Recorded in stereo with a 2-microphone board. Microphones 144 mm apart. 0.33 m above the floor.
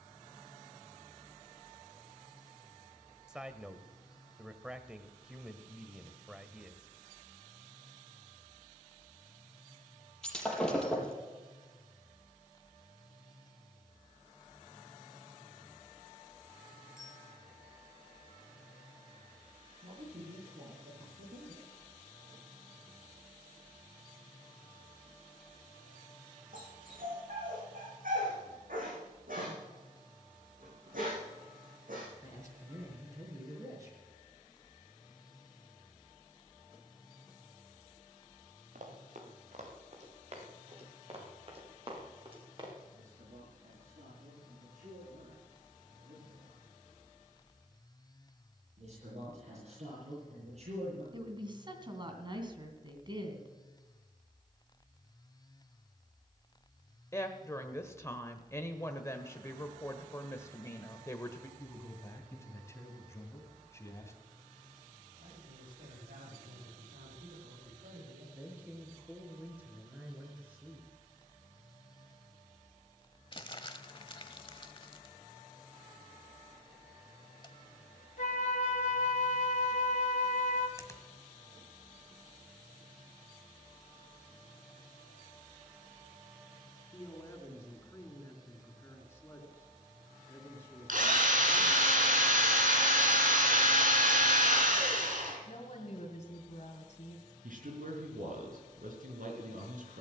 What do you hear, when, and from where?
3.3 s a man speaking: 5° right (ahead or behind), 1.1 m
10.2 s breaking glass: 5° left (ahead or behind), 4.5 m
17.0 s a bell: 70° right (ahead or behind), 6.5 m
19.8 s a woman speaking: 55° right (ahead or behind), 6.5 m
26.5 s a dog barking: 70° right (ahead or behind), 8 m
32.2 s a man speaking: 20° right (ahead or behind), 5 m
38.8 s running footsteps: 60° right (ahead or behind), 4 m; by 42.7 s 35° right (ahead or behind), 6.5 m
42.9 s a man speaking: 65° right (ahead or behind), 9.5 m
48.8 s a man speaking: 55° right (ahead or behind), 8 m
51.1 s a woman speaking: 35° right (ahead or behind), 2.5 m
57.1 s a woman speaking: 20° left (ahead or behind), 1.1 m
61.6 s a man speaking: 20° left (ahead or behind), 2.5 m
65.2 s a man speaking: 85° right, 10 m
68.3 s a man speaking: 10° right (ahead or behind), 5 m
73.3 s crumpling: 35° left (ahead or behind), 0.9 m
78.2 s a flute: 60° left (ahead or behind), 1.2 m
80.8 s a finger snap: 20° left (ahead or behind), 1.8 m
86.9 s a man speaking: 15° left (ahead or behind), 3.5 m
90.9 s a drill: 70° right (ahead or behind), 4 m
95.5 s a woman speaking: 50° left (ahead or behind), 2 m
97.4 s a man speaking: 65° right (ahead or behind), 4.5 m